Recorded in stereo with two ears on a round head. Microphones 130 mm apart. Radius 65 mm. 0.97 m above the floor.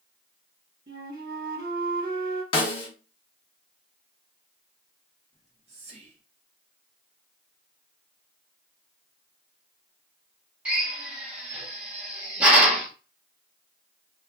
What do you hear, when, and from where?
0.9 s a flute: 65° right (ahead or behind), 1.4 m
2.5 s a snare drum: 35° left (ahead or behind), 0.7 m
5.3 s whispering: 40° right (ahead or behind), 1.1 m
10.7 s a drill: 10° right (ahead or behind), 0.8 m